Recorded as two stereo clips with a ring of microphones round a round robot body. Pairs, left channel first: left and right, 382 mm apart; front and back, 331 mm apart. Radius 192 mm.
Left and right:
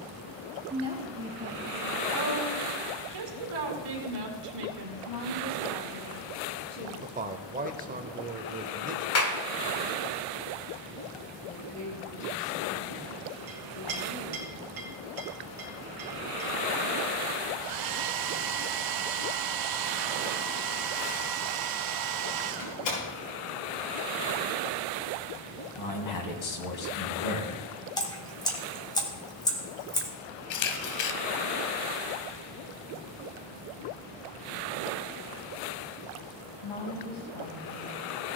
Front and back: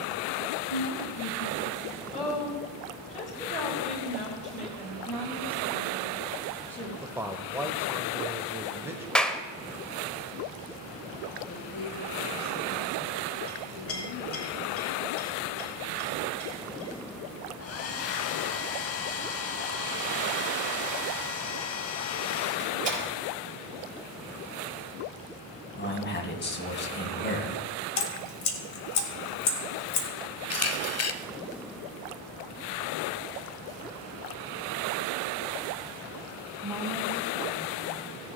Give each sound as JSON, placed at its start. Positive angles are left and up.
{"t": 0.7, "sound": "a woman speaking", "azimuth_deg": -15, "distance_m": 3.0}
{"t": 2.1, "sound": "a woman speaking", "azimuth_deg": -70, "distance_m": 3.0}
{"t": 5.0, "sound": "a woman speaking", "azimuth_deg": 85, "distance_m": 6.5}
{"t": 7.0, "sound": "a man speaking", "azimuth_deg": -110, "distance_m": 0.8}
{"t": 9.2, "sound": "a clap", "azimuth_deg": 85, "distance_m": 1.1}
{"t": 11.5, "sound": "a woman speaking", "azimuth_deg": 30, "distance_m": 3.5}
{"t": 13.5, "sound": "a clink", "azimuth_deg": -55, "distance_m": 2.5}
{"t": 17.6, "sound": "a hair dryer", "azimuth_deg": -55, "distance_m": 0.6}
{"t": 22.6, "sound": "a door slam", "azimuth_deg": 110, "distance_m": 6.0}
{"t": 25.8, "sound": "a man speaking", "azimuth_deg": 55, "distance_m": 2.5}
{"t": 28.0, "sound": "dripping", "azimuth_deg": 15, "distance_m": 1.7}
{"t": 30.5, "sound": "a camera shutter", "azimuth_deg": 45, "distance_m": 0.9}
{"t": 36.6, "sound": "a woman speaking", "azimuth_deg": 100, "distance_m": 2.0}